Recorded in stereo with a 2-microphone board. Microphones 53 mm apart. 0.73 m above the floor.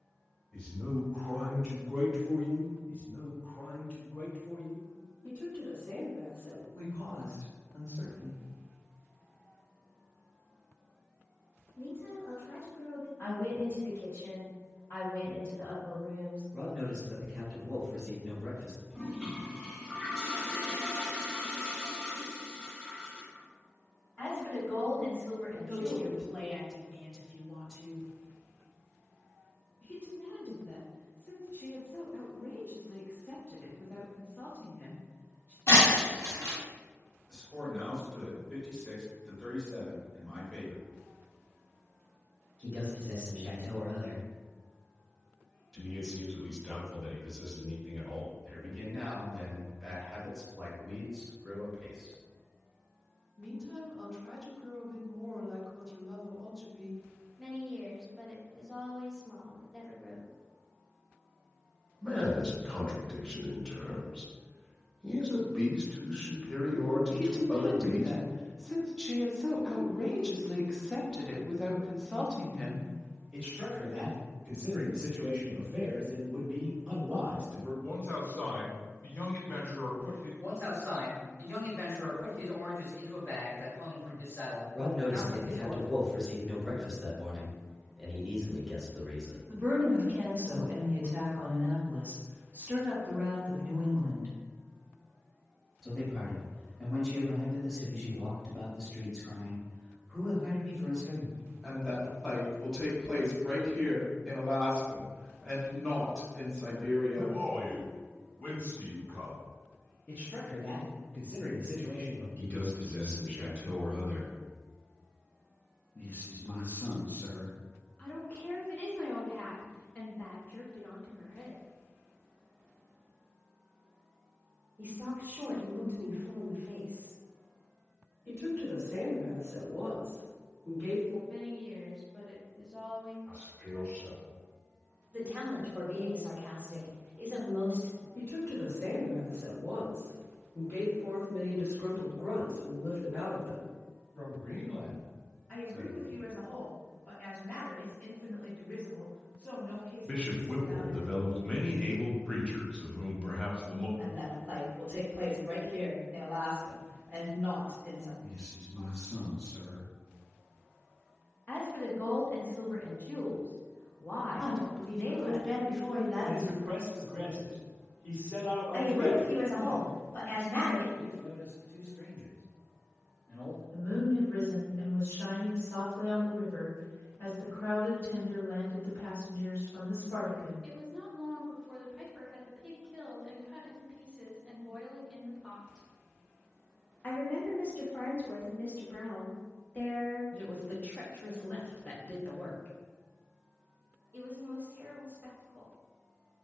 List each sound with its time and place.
0.5 s a man speaking: 20° left (ahead or behind), 1.4 m; by 2.8 s 15° right (ahead or behind), 0.8 m
2.9 s a man speaking: 25° left (ahead or behind), 0.5 m
5.2 s a woman speaking: 20° left (ahead or behind), 1.1 m
6.7 s a woman speaking: 60° left (ahead or behind), 1.1 m
11.8 s a woman speaking: 55° left (ahead or behind), 0.8 m
13.2 s a woman speaking: 55° left (ahead or behind), 1.7 m
16.5 s a man speaking: 15° right (ahead or behind), 1.2 m
18.9 s a toilet flushing: 15° left (ahead or behind), 0.9 m
24.2 s a woman speaking: 35° left (ahead or behind), 1.2 m
25.7 s a woman speaking: centre (ahead or behind), 0.6 m
29.8 s a woman speaking: 25° left (ahead or behind), 0.5 m
35.7 s breaking glass: 65° left (ahead or behind), 1.4 m
37.3 s a man speaking: 10° left (ahead or behind), 1.1 m
42.6 s a man speaking: 30° left (ahead or behind), 0.9 m
45.7 s a man speaking: 5° right (ahead or behind), 0.9 m
48.4 s a man speaking: centre (ahead or behind), 1.0 m
53.4 s a woman speaking: 5° right (ahead or behind), 0.7 m
57.4 s a woman speaking: 10° right (ahead or behind), 0.5 m
62.0 s a man speaking: 15° left (ahead or behind), 0.8 m
67.1 s a woman speaking: 15° left (ahead or behind), 0.5 m
73.3 s a man speaking: 20° right (ahead or behind), 1.0 m
77.8 s a man speaking: 45° left (ahead or behind), 1.5 m
80.4 s a man speaking: 60° left (ahead or behind), 1.6 m
84.7 s a man speaking: centre (ahead or behind), 0.8 m
89.5 s a woman speaking: 35° right (ahead or behind), 0.7 m
95.8 s a man speaking: 15° left (ahead or behind), 1.1 m
101.6 s a woman speaking: 10° left (ahead or behind), 0.9 m
107.1 s a man speaking: 55° left (ahead or behind), 1.8 m
110.1 s a man speaking: 20° left (ahead or behind), 0.5 m
112.4 s a man speaking: 30° left (ahead or behind), 1.1 m
116.0 s a man speaking: 25° left (ahead or behind), 0.5 m
118.0 s a woman speaking: 30° left (ahead or behind), 0.6 m
124.8 s a woman speaking: 35° right (ahead or behind), 0.7 m
128.2 s a woman speaking: 50° left (ahead or behind), 1.6 m
131.3 s a woman speaking: 5° left (ahead or behind), 0.8 m
133.3 s a man speaking: 40° left (ahead or behind), 1.4 m
135.1 s a woman speaking: 25° right (ahead or behind), 0.7 m
138.2 s a woman speaking: 50° left (ahead or behind), 1.4 m
144.2 s a man speaking: 45° left (ahead or behind), 1.6 m
145.5 s a woman speaking: 25° left (ahead or behind), 0.8 m
150.1 s a man speaking: 15° left (ahead or behind), 0.5 m
154.0 s a woman speaking: 15° right (ahead or behind), 0.7 m
158.2 s a man speaking: 10° left (ahead or behind), 0.6 m
161.5 s a woman speaking: 35° left (ahead or behind), 0.5 m
164.4 s a woman speaking: 10° left (ahead or behind), 0.6 m
166.2 s a man speaking: 25° left (ahead or behind), 1.1 m
168.7 s a woman speaking: 40° left (ahead or behind), 1.2 m
170.9 s a man speaking: 40° left (ahead or behind), 1.1 m
173.7 s a woman speaking: 60° left (ahead or behind), 1.1 m
180.6 s a woman speaking: 20° right (ahead or behind), 0.6 m
187.0 s a woman speaking: 35° left (ahead or behind), 0.8 m
190.3 s a woman speaking: 25° left (ahead or behind), 0.5 m
194.1 s a woman speaking: 30° right (ahead or behind), 0.7 m